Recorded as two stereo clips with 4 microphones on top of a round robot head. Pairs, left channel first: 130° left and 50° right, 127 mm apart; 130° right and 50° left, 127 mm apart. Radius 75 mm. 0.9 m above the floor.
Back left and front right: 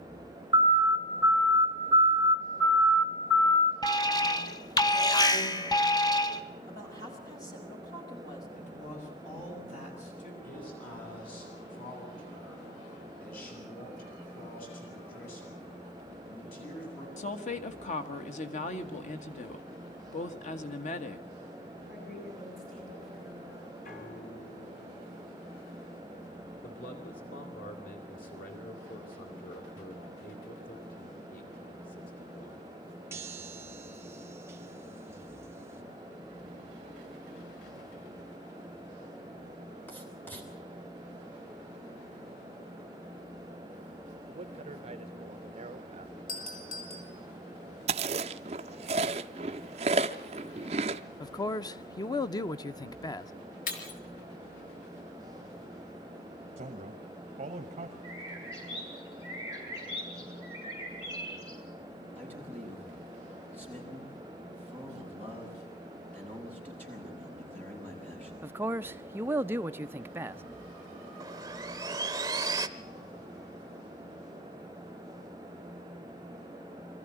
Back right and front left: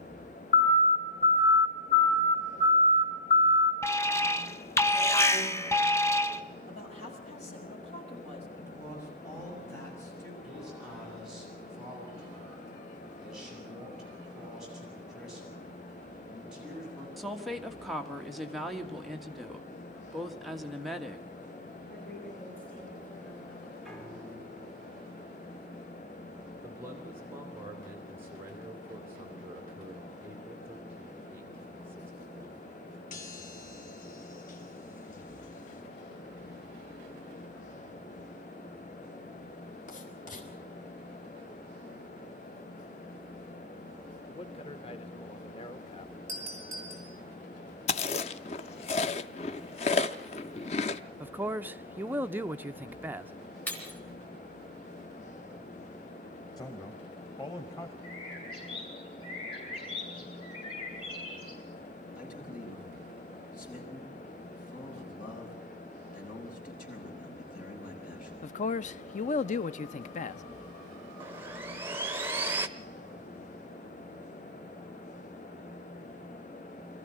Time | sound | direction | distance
0.5 | a siren | 105° right | 3.5 m
3.8 | an alarm | 170° left | 1.1 m
6.7 | a woman speaking | 170° right | 6 m
8.6 | a man speaking | 160° left | 8 m
10.4 | a man speaking | 140° left | 9 m
17.2 | a woman speaking | 140° left | 1.6 m
21.9 | a woman speaking | 150° left | 9 m
23.9 | a piano | 145° left | 3 m
26.6 | a man speaking | 125° left | 3.5 m
33.1 | a chime | 120° right | 2 m
39.9 | writing | 155° right | 3 m
44.3 | a man speaking | 90° right | 1.1 m
46.3 | a doorbell | 120° left | 5.5 m
47.9 | chewing | 95° right | 0.5 m
51.2 | a man speaking | 110° left | 0.6 m
53.7 | breaking glass | 155° left | 3.5 m
56.6 | a man speaking | 75° right | 1.3 m
58.0 | a bird | straight behind | 6 m
62.1 | a man speaking | 155° right | 6 m
68.4 | a man speaking | 125° right | 0.6 m
71.2 | sawing | 10° right | 0.6 m